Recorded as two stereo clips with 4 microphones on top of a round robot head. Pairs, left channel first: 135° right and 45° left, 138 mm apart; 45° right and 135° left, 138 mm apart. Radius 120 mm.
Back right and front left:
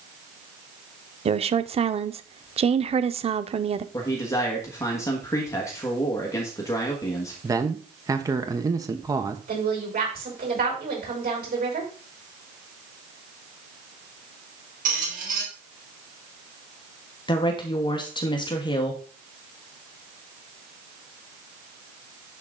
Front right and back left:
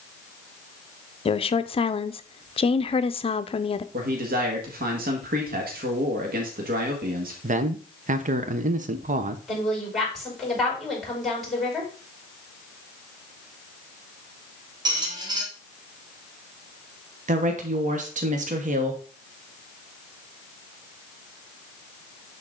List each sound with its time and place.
1.2 s a woman speaking: straight ahead, 0.7 m
3.9 s a man speaking: 155° left, 1.6 m
7.4 s a man speaking: 110° left, 1.0 m
9.5 s a woman speaking: 45° left, 6 m
14.8 s a squeak: 75° left, 1.9 m
17.3 s a woman speaking: 165° left, 1.1 m